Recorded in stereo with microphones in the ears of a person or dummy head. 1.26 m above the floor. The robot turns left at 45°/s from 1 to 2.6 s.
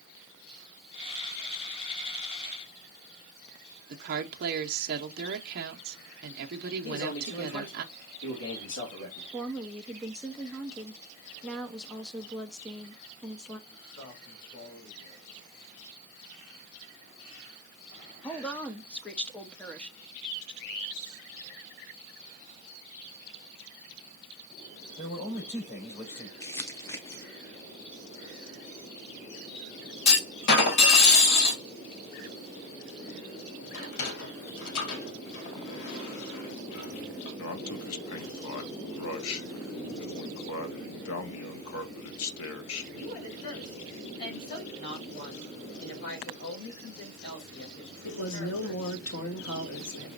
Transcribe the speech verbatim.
The card players settled their accounts, and everybody went out together. He will gain himself a record. Formerly, it had been simply haunted. Now it was also bloodstained, and its light. Hold on, screeched Old Parrish. There were only two things which could... Doc took his paint pot and brush and went clattering down the uncarpeted stairs. You were the first, and so did not one. And if I could only convince Elsie of it... It was no more torn collars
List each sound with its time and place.
3.9 s a woman speaking: 55° right (ahead or behind), 0.7 m
6.8 s a man speaking: 80° left, 2 m
9.3 s a woman speaking: centre (ahead or behind), 0.7 m
13.7 s a man speaking: 50° left (ahead or behind), 2.5 m
18.2 s a woman speaking: 5° left (ahead or behind), 0.9 m
25.0 s a man speaking: 40° left (ahead or behind), 4 m
26.4 s crumpling: 15° left (ahead or behind), 0.5 m
30.1 s a clunk: 60° left (ahead or behind), 2 m
33.7 s a sliding door: 80° left, 1.1 m
37.4 s a man speaking: 75° left (ahead or behind), 1.0 m
42.9 s a woman speaking: 50° left (ahead or behind), 3.5 m
44.7 s a woman speaking: 60° left (ahead or behind), 3 m
48.0 s a woman speaking: 80° left, 1.8 m